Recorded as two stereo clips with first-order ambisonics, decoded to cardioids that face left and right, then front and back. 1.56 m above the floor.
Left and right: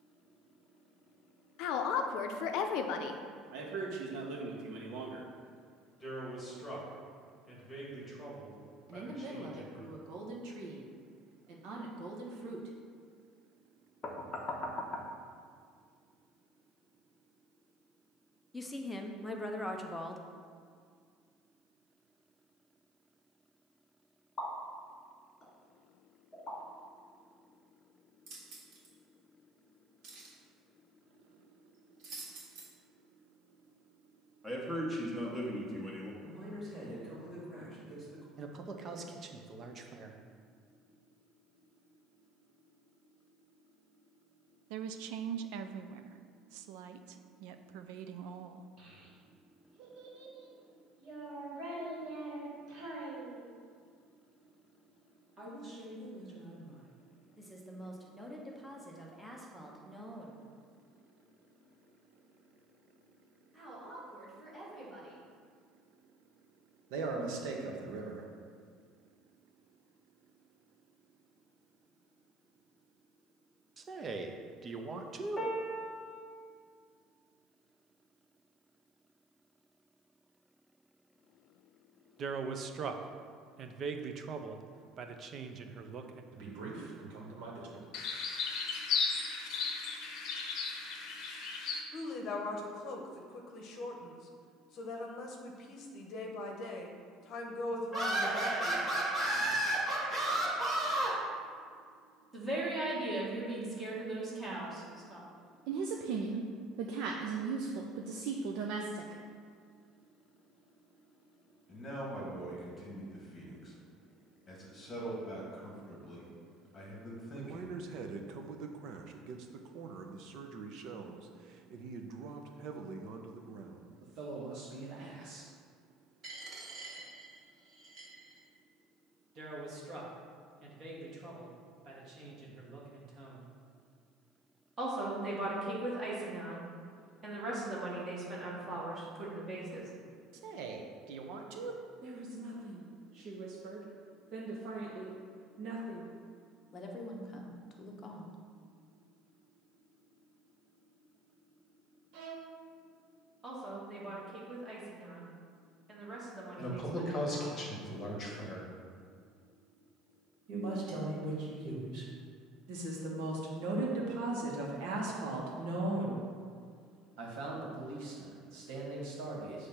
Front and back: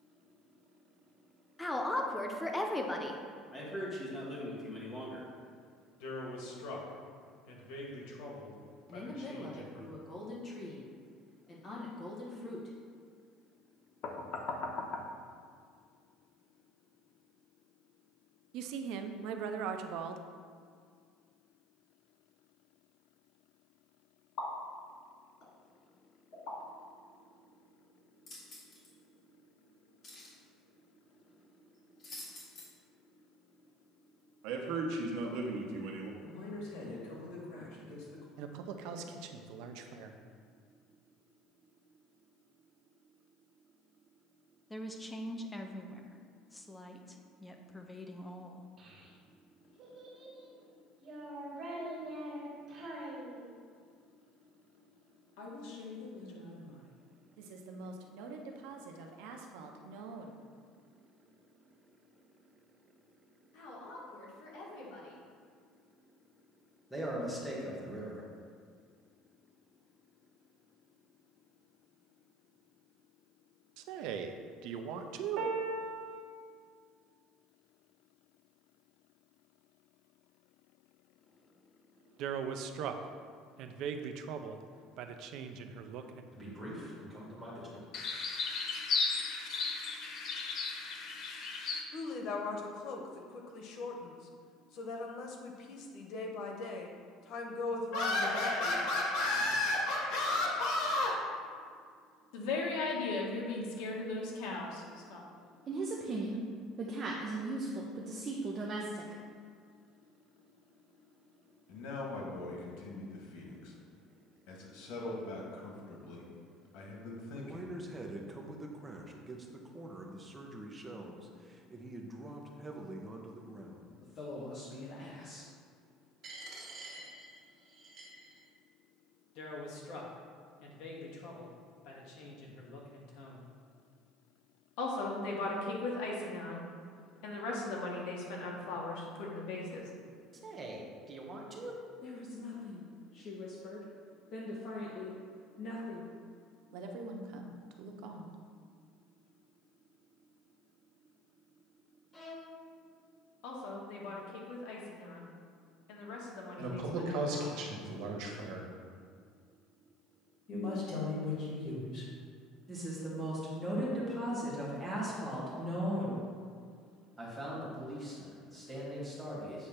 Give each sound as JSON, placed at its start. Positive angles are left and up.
{"t": 1.6, "sound": "a woman speaking", "azimuth_deg": 85, "distance_m": 0.6}
{"t": 3.5, "sound": "a man speaking", "azimuth_deg": -75, "distance_m": 1.6}
{"t": 6.0, "sound": "a man speaking", "azimuth_deg": 10, "distance_m": 1.8}
{"t": 8.9, "sound": "a woman speaking", "azimuth_deg": -65, "distance_m": 1.4}
{"t": 14.0, "sound": "knocking", "azimuth_deg": 30, "distance_m": 0.7}
{"t": 18.5, "sound": "a woman speaking", "azimuth_deg": 170, "distance_m": 0.5}
{"t": 24.4, "sound": "a pop", "azimuth_deg": 30, "distance_m": 1.6}
{"t": 28.3, "sound": "keys jangling", "azimuth_deg": -60, "distance_m": 2.0}
{"t": 34.4, "sound": "a man speaking", "azimuth_deg": -175, "distance_m": 1.1}
{"t": 36.2, "sound": "a man speaking", "azimuth_deg": 0, "distance_m": 2.5}
{"t": 38.4, "sound": "a man speaking", "azimuth_deg": -155, "distance_m": 0.7}
{"t": 44.7, "sound": "a woman speaking", "azimuth_deg": -85, "distance_m": 0.5}
{"t": 48.8, "sound": "a child speaking", "azimuth_deg": -125, "distance_m": 2.5}
{"t": 55.4, "sound": "a woman speaking", "azimuth_deg": -15, "distance_m": 1.8}
{"t": 57.4, "sound": "a woman speaking", "azimuth_deg": 180, "distance_m": 0.8}
{"t": 63.5, "sound": "a woman speaking", "azimuth_deg": -10, "distance_m": 2.5}
{"t": 66.9, "sound": "a man speaking", "azimuth_deg": -95, "distance_m": 1.3}
{"t": 73.8, "sound": "a man speaking", "azimuth_deg": -160, "distance_m": 0.5}
{"t": 75.4, "sound": "a piano", "azimuth_deg": 170, "distance_m": 0.9}
{"t": 82.2, "sound": "a man speaking", "azimuth_deg": -150, "distance_m": 0.5}
{"t": 86.3, "sound": "a man speaking", "azimuth_deg": -85, "distance_m": 1.9}
{"t": 87.9, "sound": "a bird", "azimuth_deg": 50, "distance_m": 0.8}
{"t": 91.9, "sound": "a woman speaking", "azimuth_deg": 45, "distance_m": 0.9}
{"t": 97.9, "sound": "laughter", "azimuth_deg": 0, "distance_m": 2.5}
{"t": 102.3, "sound": "a woman speaking", "azimuth_deg": -10, "distance_m": 1.5}
{"t": 105.7, "sound": "a woman speaking", "azimuth_deg": -115, "distance_m": 0.6}
{"t": 111.7, "sound": "a man speaking", "azimuth_deg": 20, "distance_m": 1.6}
{"t": 117.3, "sound": "a man speaking", "azimuth_deg": -110, "distance_m": 0.7}
{"t": 124.0, "sound": "a man speaking", "azimuth_deg": -50, "distance_m": 1.1}
{"t": 126.2, "sound": "a dropped coin", "azimuth_deg": -140, "distance_m": 2.0}
{"t": 129.3, "sound": "a man speaking", "azimuth_deg": -30, "distance_m": 1.7}
{"t": 134.8, "sound": "a woman speaking", "azimuth_deg": -15, "distance_m": 1.7}
{"t": 140.3, "sound": "a man speaking", "azimuth_deg": -115, "distance_m": 1.0}
{"t": 142.0, "sound": "a woman speaking", "azimuth_deg": -45, "distance_m": 0.9}
{"t": 146.7, "sound": "a woman speaking", "azimuth_deg": 155, "distance_m": 0.8}
{"t": 152.1, "sound": "a violin", "azimuth_deg": -75, "distance_m": 1.0}
{"t": 153.4, "sound": "a woman speaking", "azimuth_deg": -10, "distance_m": 1.7}
{"t": 156.6, "sound": "a man speaking", "azimuth_deg": 160, "distance_m": 1.6}
{"t": 160.5, "sound": "a man speaking", "azimuth_deg": -50, "distance_m": 2.5}
{"t": 162.7, "sound": "a woman speaking", "azimuth_deg": -100, "distance_m": 1.7}
{"t": 167.2, "sound": "a man speaking", "azimuth_deg": -95, "distance_m": 2.0}